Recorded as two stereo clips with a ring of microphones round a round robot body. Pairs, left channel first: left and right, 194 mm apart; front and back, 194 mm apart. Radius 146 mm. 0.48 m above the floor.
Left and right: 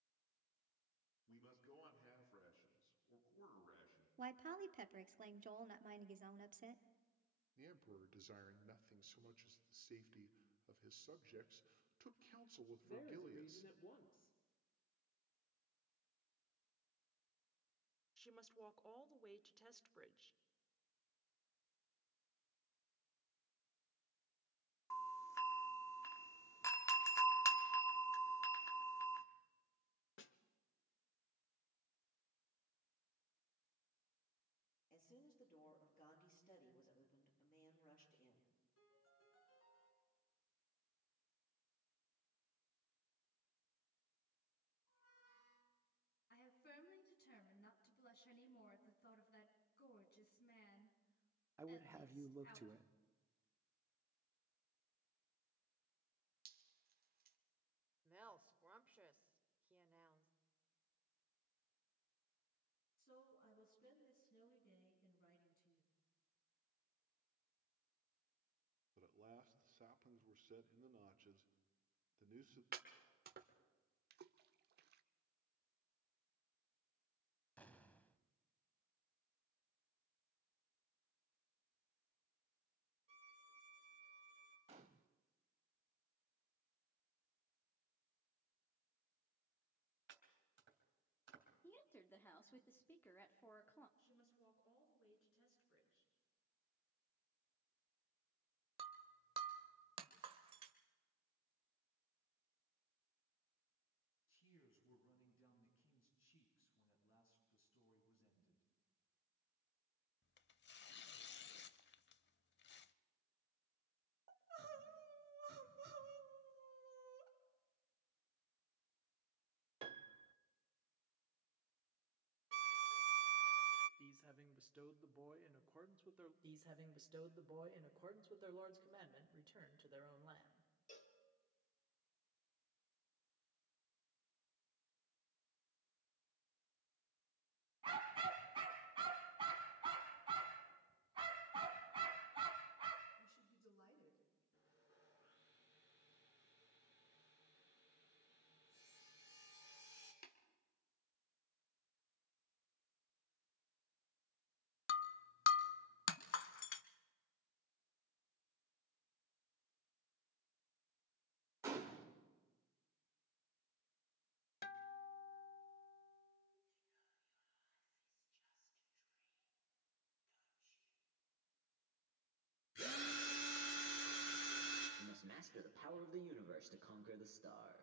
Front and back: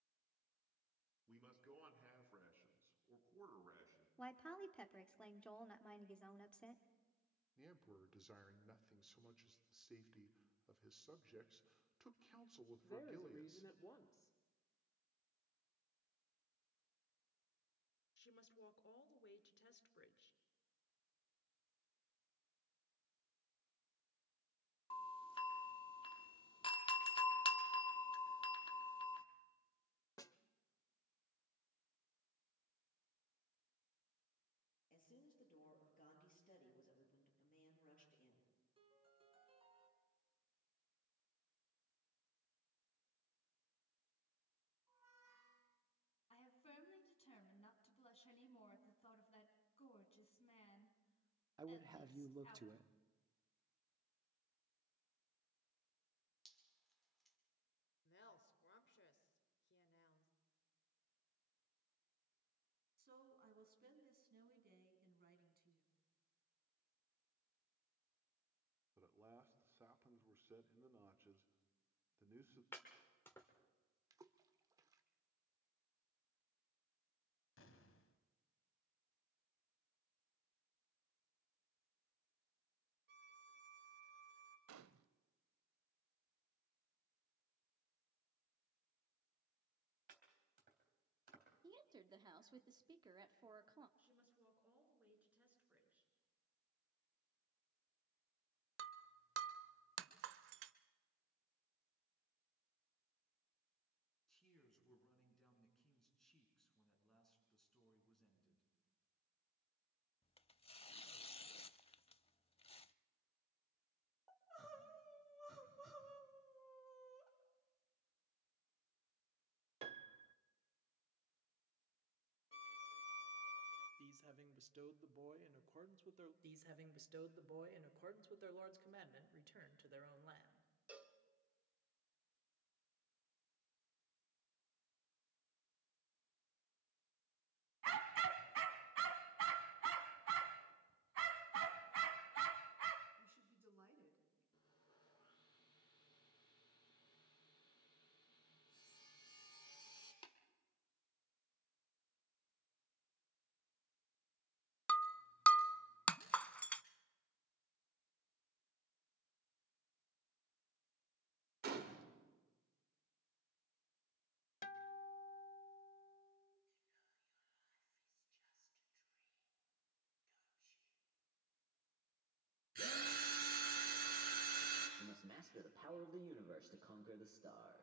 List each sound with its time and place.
1.3 s a man speaking: 95° left, 6 m; by 4.1 s 110° left, 5 m
4.2 s a woman speaking: 80° right, 1.3 m
7.6 s a man speaking: 95° right, 1.6 m
12.8 s a woman speaking: 70° left, 1.4 m
18.2 s a woman speaking: straight ahead, 1.2 m
24.9 s a doorbell: 30° left, 1.6 m
30.2 s a snare drum: 75° left, 0.9 m
34.9 s a woman speaking: 45° left, 9.5 m
38.8 s a piano: 120° left, 4 m
44.9 s a squeak: 105° left, 8 m
46.3 s a woman speaking: 60° left, 4 m
51.6 s a man speaking: 145° right, 0.9 m
56.5 s dripping: 90° right, 1.9 m
58.0 s a woman speaking: 10° right, 1.8 m
63.0 s a woman speaking: 145° left, 4.5 m
69.0 s a man speaking: 105° right, 1.4 m
72.7 s chopping: 75° right, 1.9 m
74.1 s a splash: 110° right, 0.7 m
77.6 s an explosion: 5° left, 1.4 m
83.1 s a violin: 150° right, 1.8 m
84.7 s a gunshot: 160° right, 0.5 m
90.1 s chopping: 125° right, 3.5 m
91.6 s a woman speaking: 155° left, 1.3 m
94.0 s a woman speaking: 100° left, 8.5 m
98.8 s breaking glass: 160° right, 0.8 m
104.3 s a man speaking: 90° left, 6.5 m
110.2 s tearing paper: 60° left, 0.5 m
114.3 s crying: 90° right, 2 m
119.8 s a piano: 135° right, 0.5 m
122.5 s a violin: 70° right, 0.7 m
124.0 s a man speaking: 170° right, 1.0 m
126.4 s a man speaking: 155° right, 1.6 m
130.9 s a cowbell: 100° left, 1.6 m
137.8 s a dog barking: 165° right, 1.5 m
143.2 s a woman speaking: 100° left, 5.5 m
144.5 s sawing: 70° left, 4 m
150.2 s tapping: 60° left, 1.6 m
154.9 s breaking glass: 85° left, 0.7 m
161.6 s a gunshot: 165° right, 2 m
164.6 s a guitar: 50° left, 1.0 m
166.7 s whispering: 140° left, 9.5 m
172.8 s a drill: 140° left, 6 m
175.0 s a man speaking: 115° right, 1.7 m